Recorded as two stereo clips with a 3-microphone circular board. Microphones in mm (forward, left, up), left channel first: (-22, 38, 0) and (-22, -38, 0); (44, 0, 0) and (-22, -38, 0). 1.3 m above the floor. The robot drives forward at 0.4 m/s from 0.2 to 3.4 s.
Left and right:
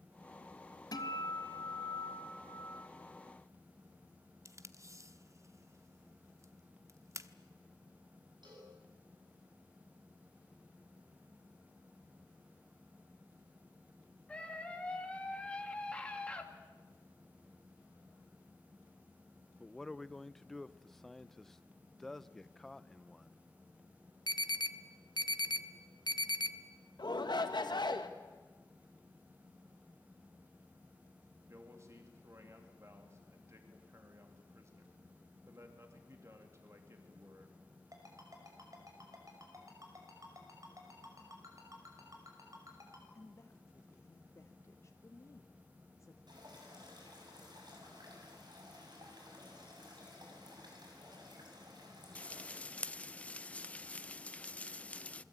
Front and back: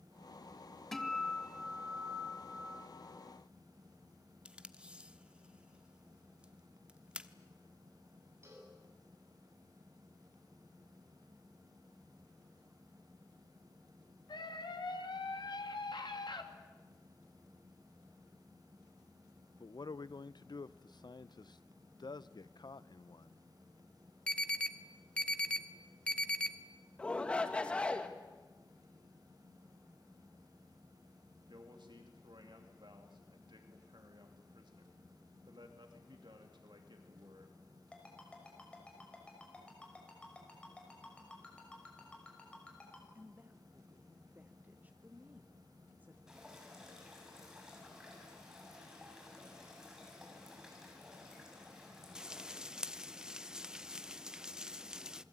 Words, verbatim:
What are we going to do if the scientist does get caught in one? Bill will see throwing out the valves and taking the carry off the prisoner, but let nothing be done until I give the word. And that will be an advantage for me, said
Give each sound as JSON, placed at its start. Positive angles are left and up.
{"t": 0.9, "sound": "a guitar", "azimuth_deg": 115, "distance_m": 2.5}
{"t": 4.5, "sound": "tape being pulled", "azimuth_deg": -80, "distance_m": 1.0}
{"t": 8.4, "sound": "a cowbell", "azimuth_deg": -95, "distance_m": 9.5}
{"t": 14.3, "sound": "a scream", "azimuth_deg": 15, "distance_m": 3.0}
{"t": 19.6, "sound": "a man speaking", "azimuth_deg": 5, "distance_m": 0.6}
{"t": 24.3, "sound": "an alarm", "azimuth_deg": 105, "distance_m": 1.3}
{"t": 27.0, "sound": "a shout", "azimuth_deg": 105, "distance_m": 2.0}
{"t": 31.5, "sound": "a man speaking", "azimuth_deg": -140, "distance_m": 2.5}
{"t": 37.9, "sound": "a ringtone", "azimuth_deg": -45, "distance_m": 5.5}
{"t": 43.1, "sound": "a woman speaking", "azimuth_deg": 145, "distance_m": 1.0}
{"t": 46.3, "sound": "dripping", "azimuth_deg": -65, "distance_m": 7.0}
{"t": 52.1, "sound": "frying", "azimuth_deg": 140, "distance_m": 0.5}